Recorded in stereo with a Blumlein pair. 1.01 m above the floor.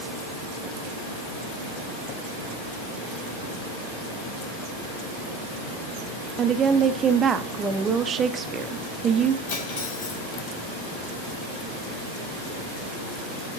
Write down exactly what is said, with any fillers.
And again they came back when Will Shakespeare, the youth,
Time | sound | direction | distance
6.4 | a woman speaking | 25° right | 0.7 m
9.5 | cutlery clinking | 50° left | 2.5 m